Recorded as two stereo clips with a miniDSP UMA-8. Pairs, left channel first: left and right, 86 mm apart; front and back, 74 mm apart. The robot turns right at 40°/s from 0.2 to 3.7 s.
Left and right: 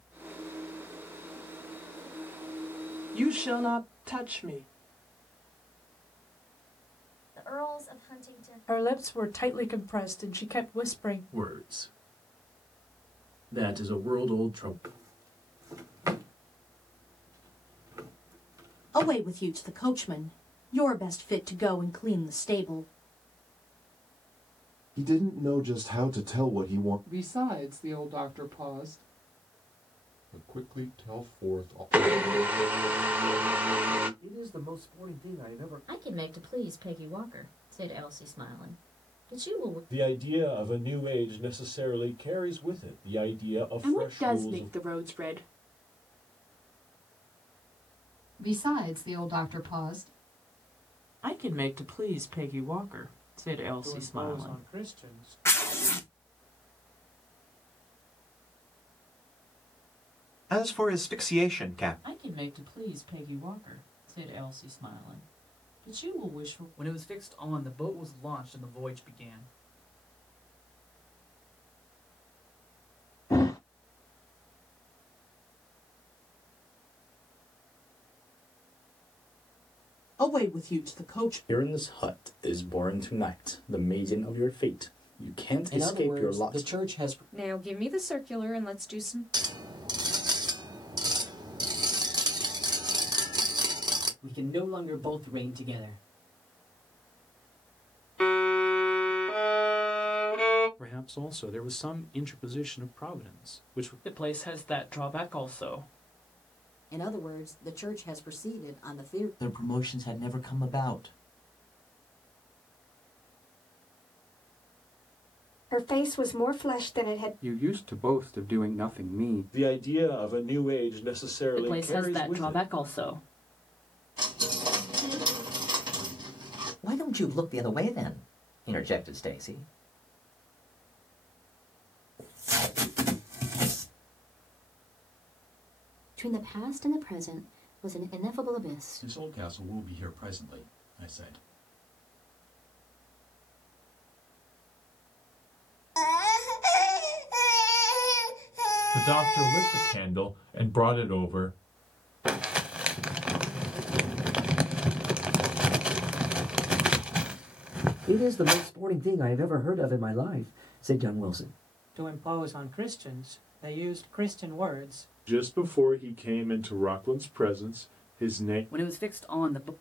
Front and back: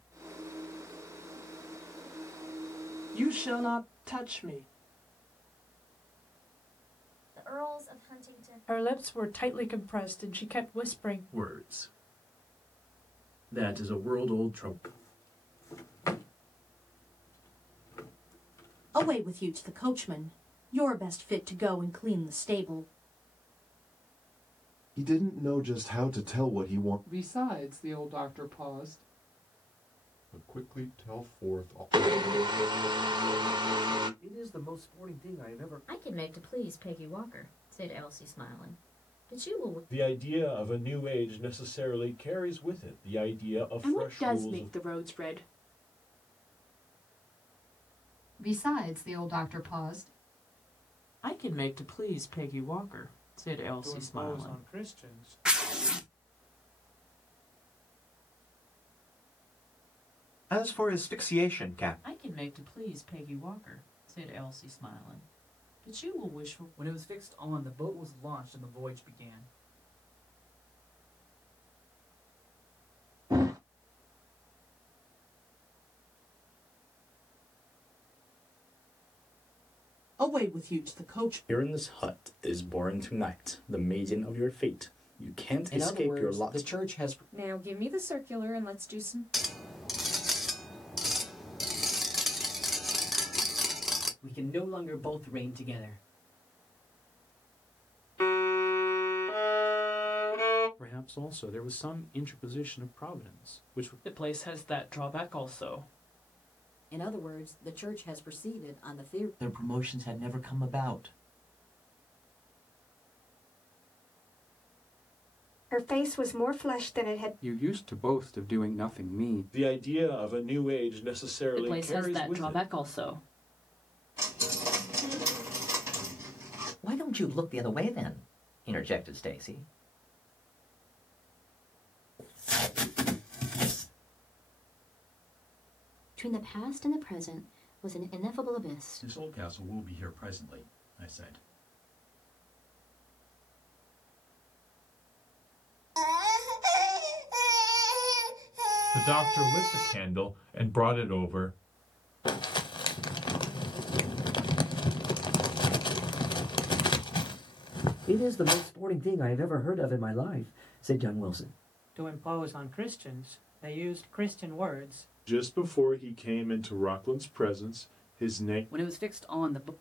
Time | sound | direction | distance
3.1 | a woman speaking | 155° right | 1.3 m
7.4 | a woman speaking | 140° left | 1.7 m
8.7 | a woman speaking | 60° left | 0.9 m
11.3 | a man speaking | 115° right | 2 m
14.8 | a drawer | 45° right | 0.8 m
18.9 | a woman speaking | 130° left | 1.1 m
25.0 | a man speaking | 110° right | 1.1 m
27.1 | a woman speaking | 115° right | 1.0 m
30.3 | a man speaking | 65° right | 2.5 m
31.9 | a blender | 160° right | 0.9 m
34.2 | a man speaking | 90° right | 1.8 m
35.9 | a woman speaking | 60° right | 1.8 m
39.9 | a man speaking | 70° right | 2.5 m
43.8 | a woman speaking | 85° right | 0.8 m
48.4 | a woman speaking | 100° right | 3 m
51.2 | a woman speaking | 40° right | 1.0 m
53.8 | a man speaking | 90° right | 2 m
55.5 | tearing paper | 115° left | 0.8 m
60.5 | a man speaking | 10° left | 1.3 m
62.0 | a woman speaking | 80° right | 2.5 m
66.8 | a man speaking | 175° left | 1.4 m
73.3 | a thud | 140° left | 1.1 m
80.2 | a woman speaking | 135° left | 1.1 m
81.5 | a man speaking | 85° left | 1.1 m
85.7 | a woman speaking | 75° right | 1.7 m
87.3 | a woman speaking | 175° right | 1.1 m
89.3 | a clink | 90° right | 0.7 m
94.2 | a man speaking | 70° right | 2 m
98.2 | a violin | 20° left | 1.0 m
100.8 | a man speaking | 15° left | 0.7 m
104.0 | a woman speaking | 55° left | 1.1 m
106.9 | a woman speaking | 55° left | 1.1 m
109.4 | a man speaking | 115° left | 1.5 m
115.7 | a woman speaking | 80° left | 1.3 m
117.4 | a man speaking | 90° right | 0.7 m
119.5 | a man speaking | 95° left | 1.4 m
121.6 | a woman speaking | 110° left | 0.8 m
124.2 | a dropped coin | 125° right | 1.5 m
126.8 | a man speaking | 65° left | 1.0 m
132.2 | tape being pulled | 70° right | 1.6 m
136.2 | a woman speaking | 75° right | 1.0 m
139.0 | a man speaking | 110° right | 2.5 m
146.0 | a baby crying | 145° left | 0.6 m
148.9 | a man speaking | 75° left | 1.4 m
152.2 | crumpling | 10° right | 0.6 m
158.1 | a man speaking | 60° right | 1.9 m
162.0 | a man speaking | 115° right | 1.0 m
165.3 | a man speaking | 90° right | 0.9 m
168.7 | a man speaking | 120° left | 0.7 m